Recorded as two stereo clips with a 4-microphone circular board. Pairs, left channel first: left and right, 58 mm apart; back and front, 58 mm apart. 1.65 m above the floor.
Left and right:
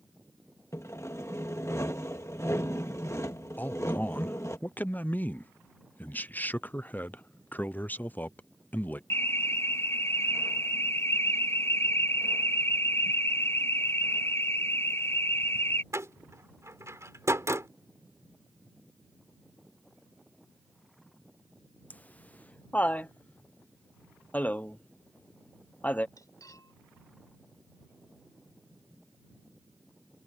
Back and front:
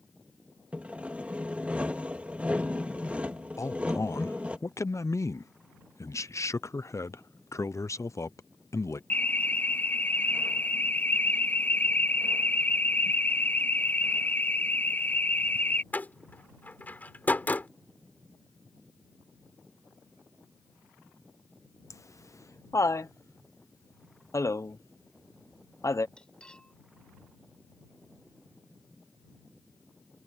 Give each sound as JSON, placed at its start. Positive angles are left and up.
{"t": 0.7, "sound": "sawing", "azimuth_deg": 65}
{"t": 3.6, "sound": "a man speaking", "azimuth_deg": 150}
{"t": 9.1, "sound": "an alarm", "azimuth_deg": 125}
{"t": 15.9, "sound": "a door slam", "azimuth_deg": -120}
{"t": 21.9, "sound": "laughter", "azimuth_deg": 155}
{"t": 26.2, "sound": "cutlery clinking", "azimuth_deg": 105}